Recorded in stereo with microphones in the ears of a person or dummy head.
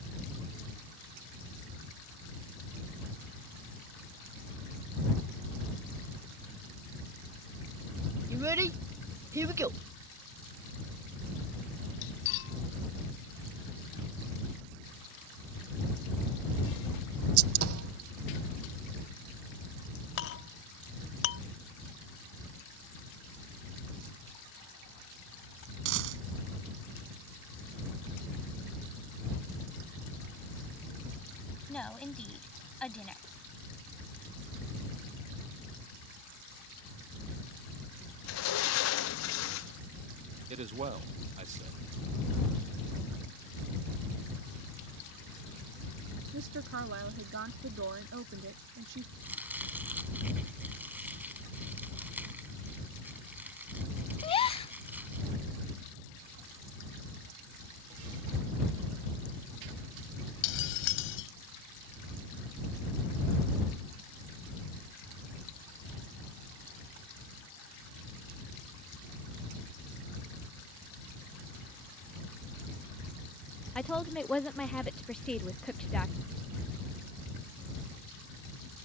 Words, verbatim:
You ready? Here we go. No, indeed, a dinner. It is well, I say. Mister Carlyle had gone to the door and opened it, and she... I told him it wasn't my habit to proceed with cooked duck.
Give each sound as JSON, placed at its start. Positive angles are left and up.
{"t": 8.3, "sound": "a child speaking", "side_deg": -15}
{"t": 12.0, "sound": "cutlery clinking", "side_deg": 65}
{"t": 17.4, "sound": "a gunshot", "side_deg": -85}
{"t": 20.2, "sound": "a clink", "side_deg": 70}
{"t": 25.9, "sound": "a dropped coin", "side_deg": -75}
{"t": 31.7, "sound": "a woman speaking", "side_deg": 10}
{"t": 38.2, "sound": "a sliding door", "side_deg": 85}
{"t": 40.5, "sound": "a man speaking", "side_deg": -35}
{"t": 46.3, "sound": "a woman speaking", "side_deg": -75}
{"t": 49.2, "sound": "chopping", "side_deg": -10}
{"t": 54.2, "sound": "a gasp", "side_deg": 35}
{"t": 60.4, "sound": "breaking glass", "side_deg": 65}
{"t": 73.8, "sound": "a woman speaking", "side_deg": 5}